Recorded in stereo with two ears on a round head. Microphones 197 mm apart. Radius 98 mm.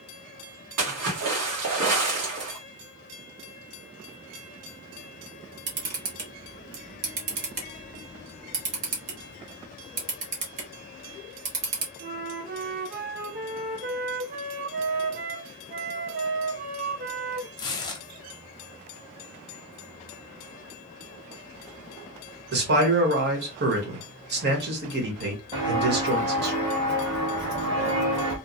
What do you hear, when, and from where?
0.8 s a splash: 85° right, 1.3 m
5.7 s a camera shutter: 45° right (ahead or behind), 1.0 m
12.0 s a flute: 40° right (ahead or behind), 0.7 m
17.6 s tearing paper: 20° left (ahead or behind), 0.7 m
22.5 s a man speaking: 50° right (ahead or behind), 1.1 m
25.5 s footsteps: 15° right (ahead or behind), 1.3 m; by 28.4 s 60° right (ahead or behind), 2 m